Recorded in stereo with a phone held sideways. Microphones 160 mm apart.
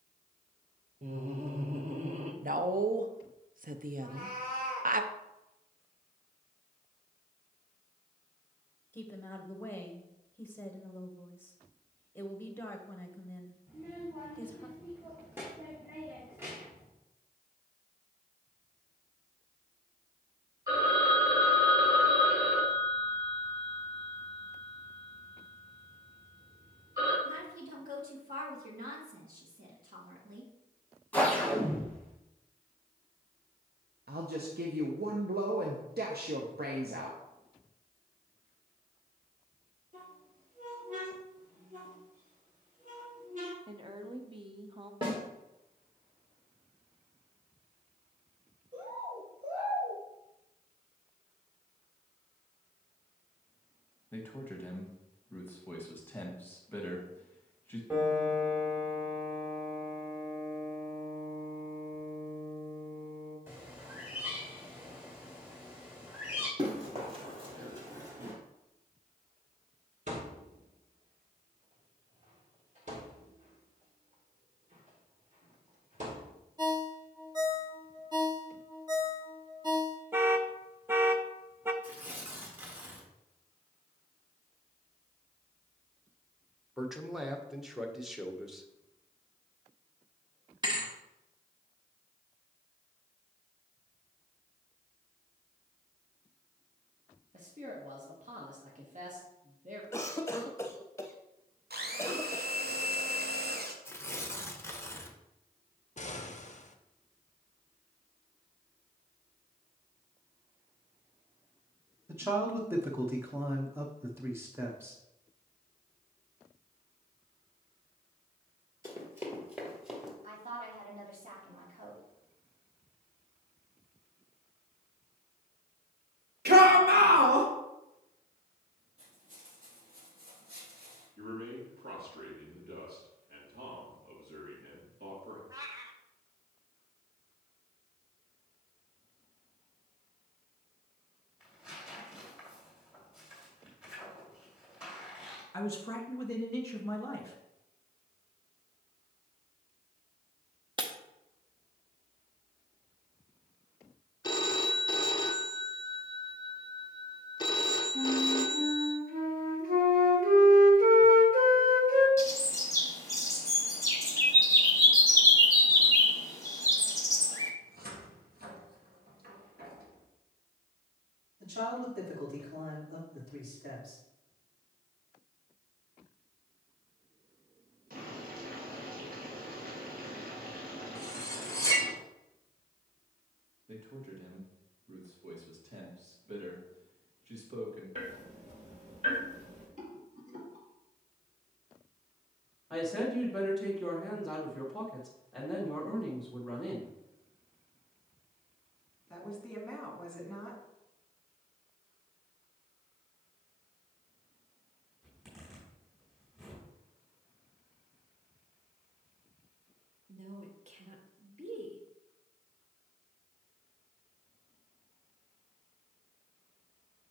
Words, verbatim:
Đậu Setian. I... Keep them out of the way, he said in a low voice. It will be dark when I come in. These Not if you don't go too far with your nonsense, she said tolerantly. I'll just give you one blow and dash your brains out. An early bee hummed. They tortured him. Ruth's voice was tense, bitter. She... Bertram laughed and shrugged his shoulders. A spirit was upon us, I confess, very... The child with difficulty climbed up the three steps. He remained prostrate in the dust, and Tom, observing him, thought perhaps... I was frightened within an inch of my life. The child with difficulty climbed up the three steps. They tortured him. Ruth's voice was tense, bitter. She spoke and... I said you'd better take your hands out of your pockets, and then your earnings would run in. That was the amount, was it not? No, it cannot be.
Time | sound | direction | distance
1.0 | laughter | 45° right (ahead or behind) | 1.1 m
2.4 | a woman speaking | 60° right (ahead or behind) | 0.6 m
4.0 | a cat meowing | 65° right (ahead or behind) | 1.9 m
8.9 | a woman speaking | 15° left (ahead or behind) | 1.0 m
13.7 | a child speaking | 15° right (ahead or behind) | 1.2 m
20.7 | a phone ringing | 20° right (ahead or behind) | 3.5 m
27.2 | a woman speaking | 60° right (ahead or behind) | 1.8 m
31.1 | a whoosh | 10° left (ahead or behind) | 1.7 m
34.1 | a man speaking | 75° right (ahead or behind) | 0.7 m
39.9 | a squeak | 50° right (ahead or behind) | 2.0 m
43.7 | a woman speaking | 30° right (ahead or behind) | 0.8 m
45.0 | a snare drum | 30° right (ahead or behind) | 1.8 m
48.7 | a bird | 35° right (ahead or behind) | 3 m
54.1 | a man speaking | 10° left (ahead or behind) | 1.4 m
57.9 | a piano | 10° right (ahead or behind) | 2.5 m
63.5 | a bird | 15° right (ahead or behind) | 2 m
66.6 | running footsteps | 45° right (ahead or behind) | 3 m
70.1 | a thud | 50° right (ahead or behind) | 1.9 m
76.6 | a ringtone | 25° right (ahead or behind) | 1.0 m
80.1 | an alarm | 15° right (ahead or behind) | 0.5 m
81.8 | tearing paper | 15° right (ahead or behind) | 1.1 m
86.8 | a man speaking | centre (ahead or behind) | 0.9 m
90.6 | a thud | 30° right (ahead or behind) | 1.5 m
97.3 | a man speaking | 50° right (ahead or behind) | 1.2 m
99.9 | a cough | 15° left (ahead or behind) | 1.0 m
101.7 | a blender | 80° right | 0.9 m
103.8 | tearing paper | 15° left (ahead or behind) | 0.7 m
106.0 | an explosion | 50° left (ahead or behind) | 0.5 m
112.1 | a man speaking | 15° right (ahead or behind) | 0.6 m
118.8 | running footsteps | 20° right (ahead or behind) | 1.9 m
120.2 | a woman speaking | 55° right (ahead or behind) | 3 m
126.5 | a shout | 85° right | 1.5 m
129.0 | footsteps | 45° right (ahead or behind) | 3 m
131.2 | a man speaking | 85° right | 2.5 m
135.5 | a cat meowing | 20° right (ahead or behind) | 0.7 m
141.4 | tearing paper | 5° right (ahead or behind) | 2 m
145.5 | a man speaking | 20° left (ahead or behind) | 1.4 m
150.8 | breaking glass | 30° right (ahead or behind) | 0.6 m
154.2 | a phone ringing | 25° left (ahead or behind) | 0.5 m
157.9 | a flute | 60° right (ahead or behind) | 1.1 m
162.2 | a bird | 20° left (ahead or behind) | 1.0 m
167.6 | a cupboard door | 70° right (ahead or behind) | 1.4 m
171.4 | a man speaking | 85° right | 4 m
177.9 | boiling | 65° right (ahead or behind) | 1.6 m
180.9 | cutlery clinking | 20° left (ahead or behind) | 0.8 m
183.7 | a man speaking | 45° right (ahead or behind) | 1.8 m
187.9 | ticking | 45° right (ahead or behind) | 1.6 m
189.8 | a rattle | 50° right (ahead or behind) | 1.7 m
192.7 | a woman speaking | centre (ahead or behind) | 1.4 m
199.1 | a woman speaking | 5° left (ahead or behind) | 2.5 m
205.0 | a zipper | centre (ahead or behind) | 3 m
210.1 | a woman speaking | 45° right (ahead or behind) | 1.1 m